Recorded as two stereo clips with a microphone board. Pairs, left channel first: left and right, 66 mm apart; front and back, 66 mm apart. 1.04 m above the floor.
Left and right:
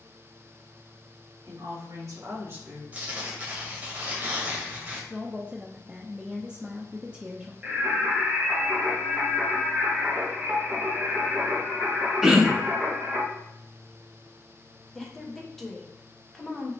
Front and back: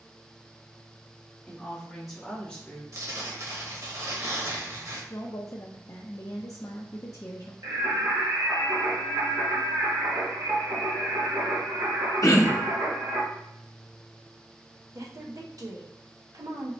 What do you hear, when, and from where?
1.4 s a woman speaking: 95° right, 1.7 m; by 2.8 s 45° right, 0.8 m
2.9 s tearing paper: 150° right, 1.3 m
5.1 s a woman speaking: 15° right, 0.5 m
7.6 s singing: 170° right, 1.7 m
12.2 s throat clearing: 10° right, 0.7 m
14.9 s a woman speaking: 175° left, 1.0 m